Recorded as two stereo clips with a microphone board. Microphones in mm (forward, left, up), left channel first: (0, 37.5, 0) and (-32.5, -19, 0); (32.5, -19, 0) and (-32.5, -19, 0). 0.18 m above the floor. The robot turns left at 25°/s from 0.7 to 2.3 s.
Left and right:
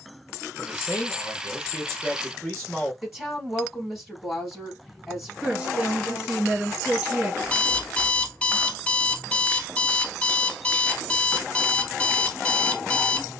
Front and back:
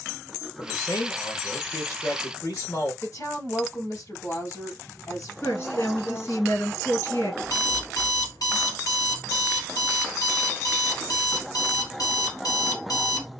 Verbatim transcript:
For the same object, he extracted three small... The town welcomed Mister Glauser as first homme d'ici, Madame Courtier.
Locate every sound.
0.6 s a man speaking: 15° left, 2.5 m; by 2.9 s 25° right, 2.5 m
3.0 s a woman speaking: 35° right, 3 m
5.4 s a woman speaking: 45° right, 2.5 m
7.4 s an alarm clock: 10° right, 1.3 m